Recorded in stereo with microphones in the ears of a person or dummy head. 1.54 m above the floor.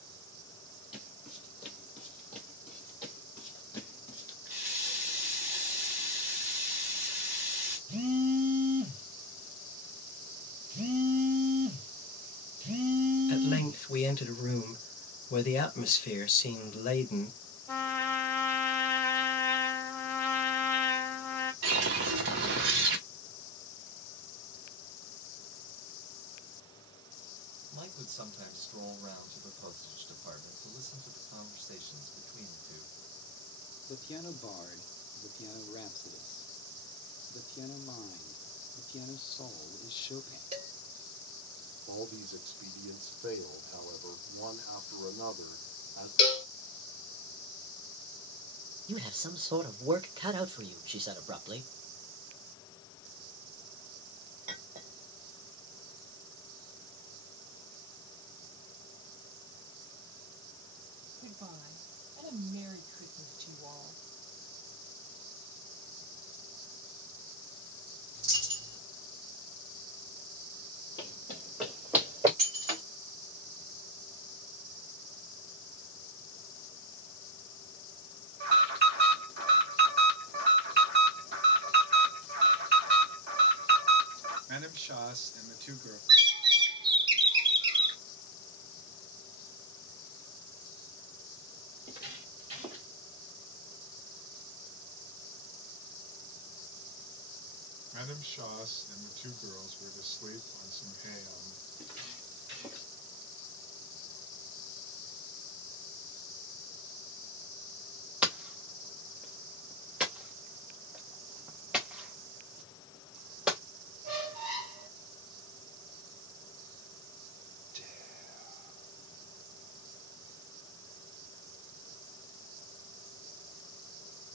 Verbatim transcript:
At length we entered a room where the atmosphere seemed laden Mike would sometimes stroll round to the postage department to listen to the conversations between the two. The piano bard, the piano rhapsodist, the piano mind, the piano soul is Chopin. All these expedients failed, however, one after another, as... You have some sort of work cut out for you, she said abruptly. Goodbye, and a Merry Christmas to you all. Madame Schoss and the two girls. Madame Schoss and the two girls were to sleep on some hay on the...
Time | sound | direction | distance
0.9 | footsteps | 5° right (ahead or behind) | 1.8 m
4.5 | a running tap | 10° right (ahead or behind) | 0.7 m
7.9 | a phone buzzing | 50° right (ahead or behind) | 1.0 m
13.3 | a man speaking | 45° left (ahead or behind) | 1.1 m
17.7 | a trumpet | 15° left (ahead or behind) | 0.7 m
21.6 | a whoosh | 60° right (ahead or behind) | 0.9 m
27.7 | a man speaking | 65° right (ahead or behind) | 1.2 m
33.9 | a man speaking | 25° left (ahead or behind) | 0.8 m
40.5 | dishes clattering | 35° right (ahead or behind) | 1.2 m
41.9 | a man speaking | 60° right (ahead or behind) | 1.0 m
46.2 | a cowbell | 30° left (ahead or behind) | 0.9 m
48.9 | a man speaking | 25° right (ahead or behind) | 0.7 m
54.5 | a clink | 45° right (ahead or behind) | 1.4 m
61.2 | a woman speaking | 20° right (ahead or behind) | 0.8 m
68.1 | a dropped coin | 35° right (ahead or behind) | 1.0 m
71.0 | running footsteps | 25° left (ahead or behind) | 1.9 m
72.4 | breaking glass | 40° right (ahead or behind) | 1.7 m
78.4 | an alarm | 50° right (ahead or behind) | 1.2 m
84.5 | a man speaking | 60° right (ahead or behind) | 1.2 m
86.1 | a bird | 25° right (ahead or behind) | 0.7 m
91.8 | footsteps | 20° right (ahead or behind) | 1.7 m
97.9 | a man speaking | 50° right (ahead or behind) | 1.3 m
101.8 | footsteps | 25° right (ahead or behind) | 1.7 m
108.2 | hammering | 5° right (ahead or behind) | 0.8 m
114.0 | a squeak | 30° right (ahead or behind) | 1.7 m
117.7 | whispering | 50° right (ahead or behind) | 1.3 m